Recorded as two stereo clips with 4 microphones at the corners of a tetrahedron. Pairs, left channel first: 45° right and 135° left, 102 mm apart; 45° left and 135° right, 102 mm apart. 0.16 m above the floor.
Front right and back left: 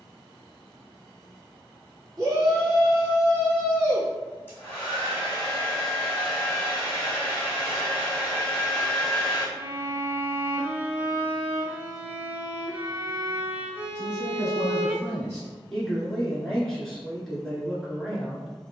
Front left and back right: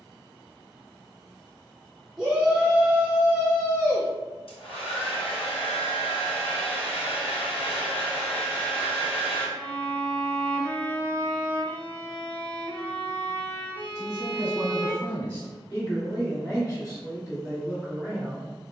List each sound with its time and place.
2.2 s a shout: 130° left, 1.9 m; by 4.1 s 115° right, 1.7 m
4.5 s a hair dryer: 25° left, 1.9 m
9.6 s a violin: 95° left, 0.6 m
13.9 s a man speaking: 125° right, 1.3 m
15.7 s a man speaking: 40° left, 1.4 m